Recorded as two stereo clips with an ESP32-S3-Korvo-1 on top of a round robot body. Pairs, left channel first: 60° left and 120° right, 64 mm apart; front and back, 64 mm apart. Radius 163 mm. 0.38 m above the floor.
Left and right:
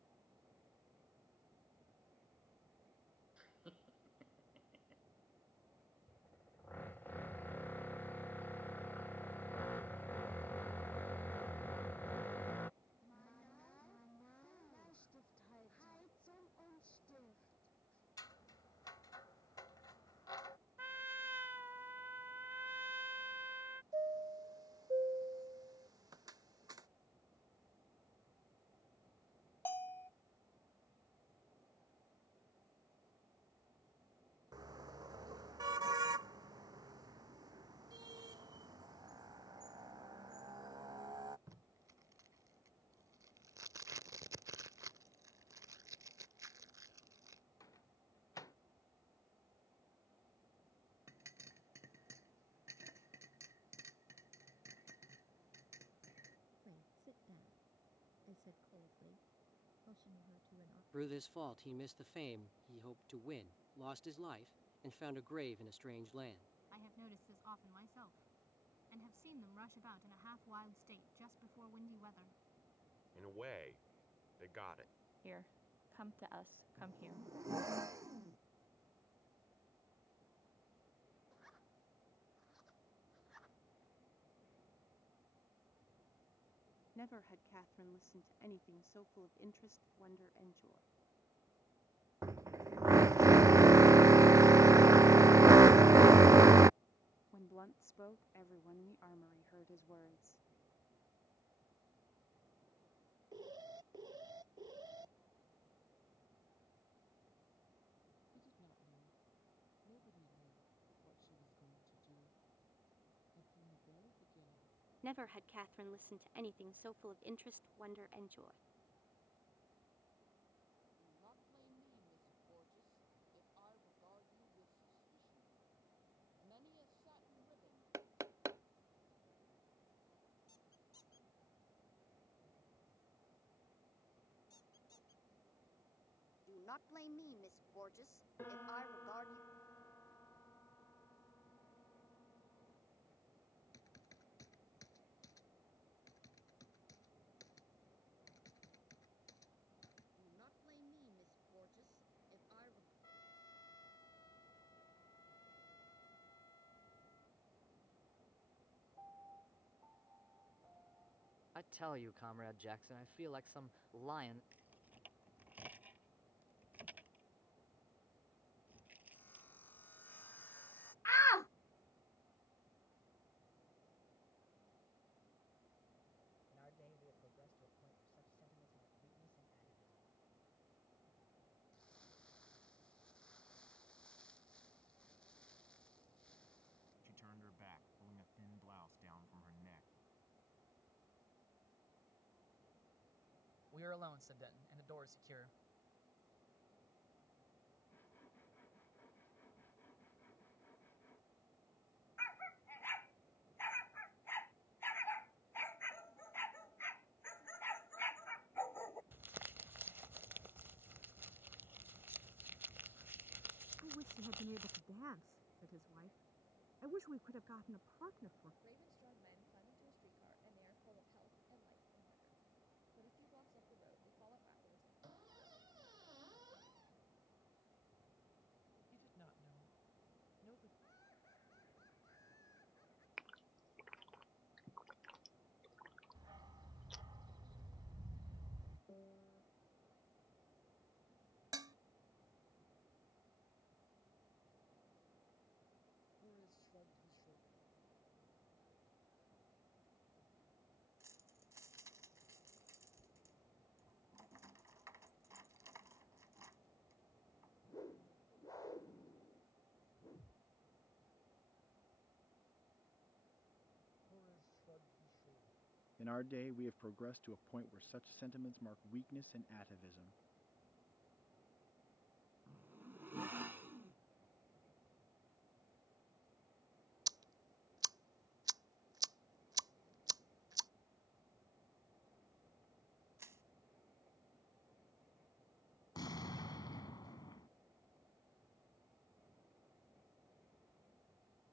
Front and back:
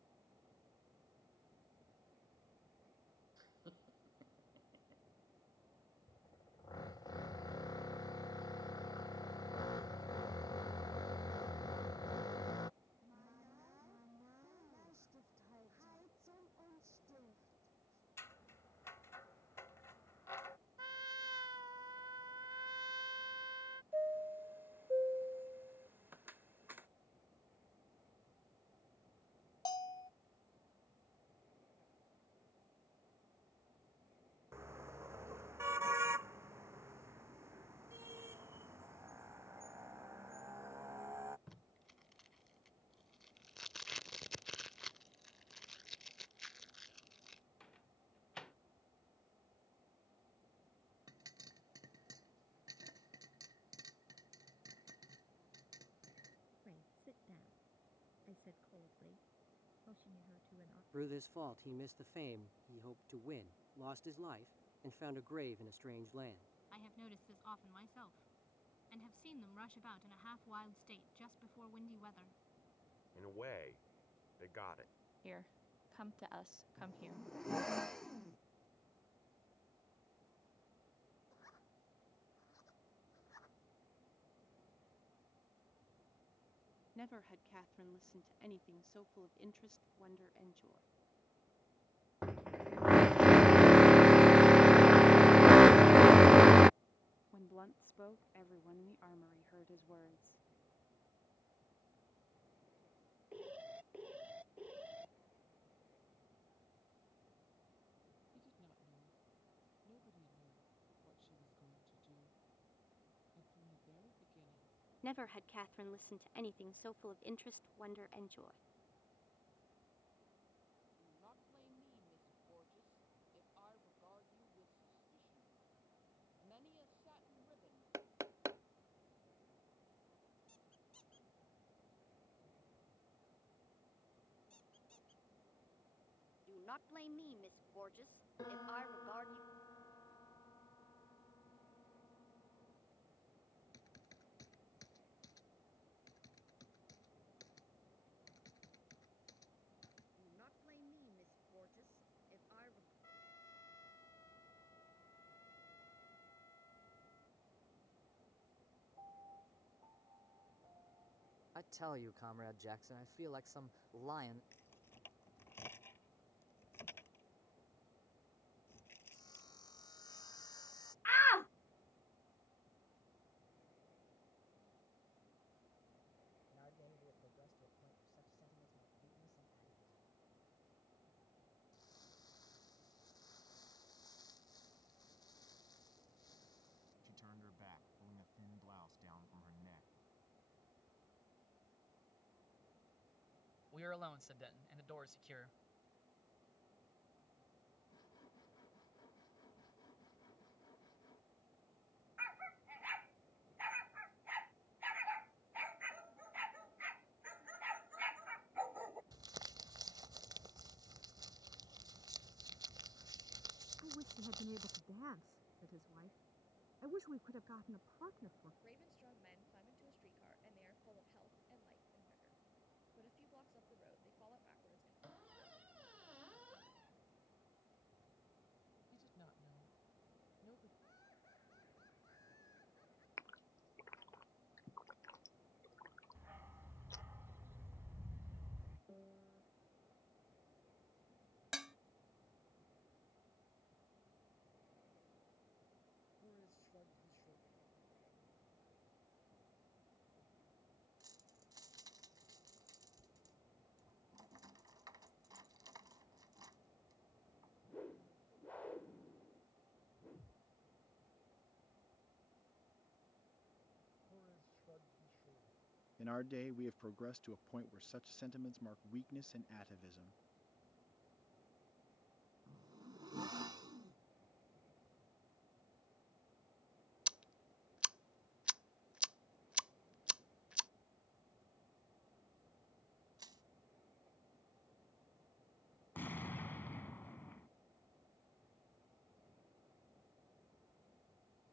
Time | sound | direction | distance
3.4 | laughter | 165° left | ?
6.1 | a drill | straight ahead | ?
12.8 | a cupboard door | 130° left | ?
18.2 | scissors | 45° left | ?
20.8 | a trumpet | straight behind | ?
23.9 | a chime | 125° right | ?
29.6 | a bell | straight ahead | ?
34.5 | a car horn | 135° right | ?
41.5 | tape being pulled | 85° right | ?
47.6 | a microwave | 75° left | ?
51.1 | a pop | 165° right | ?
56.6 | a woman speaking | 115° right | ?
60.9 | a man speaking | 155° left | ?
66.7 | a woman speaking | 75° right | ?
73.2 | a man speaking | 45° right | ?
75.2 | a woman speaking | 115° right | ?
76.8 | a zipper | 85° right | ?
81.3 | a zipper | 40° right | ?
87.0 | a woman speaking | 75° left | ?
92.2 | a drill | 105° right | ?
97.3 | a woman speaking | 45° left | ?
103.3 | an alarm | 110° right | ?
108.3 | a woman speaking | 85° left | ?
115.0 | a woman speaking | 60° right | ?
121.0 | a woman speaking | 115° right | ?
127.9 | knocking | 150° right | ?
130.5 | a squeak | 75° left | ?
136.5 | a woman speaking | 55° left | ?
138.4 | a piano | 10° left | ?
143.7 | typing on a keyboard | 25° left | ?
150.2 | a woman speaking | 130° right | ?
153.0 | a trumpet | 40° left | ?
159.0 | a piano | 175° left | ?
161.6 | a man speaking | 175° left | ?
164.5 | keys jangling | 55° right | ?
169.1 | sawing | 5° right | ?
171.1 | a shout | 40° left | ?
176.5 | a man speaking | 10° right | ?
181.7 | crumpling | 15° right | ?
187.0 | a man speaking | 170° right | ?
193.7 | a man speaking | 100° right | ?
197.9 | sawing | straight ahead | ?
202.2 | a dog barking | 115° left | ?
209.1 | crumpling | straight behind | ?
213.8 | a woman speaking | 160° right | ?
218.6 | a woman speaking | 100° right | ?
225.0 | a squeak | 115° right | ?
228.9 | a woman speaking | straight ahead | ?
230.8 | laughter | 25° left | ?
233.2 | a gasp | 35° right | ?
236.2 | a dog barking | 125° right | ?
238.9 | a piano | 100° left | ?
241.5 | dishes clattering | 100° right | ?
246.2 | a man speaking | 40° left | ?
251.0 | keys jangling | 165° right | ?
257.6 | a whoosh | 65° left | ?
264.1 | a man speaking | 65° left | ?
266.0 | a man speaking | 60° left | ?
272.5 | a zipper | straight behind | ?
277.1 | ticking | 110° right | ?
283.2 | crushing | 170° right | ?
285.9 | an explosion | 60° left | ?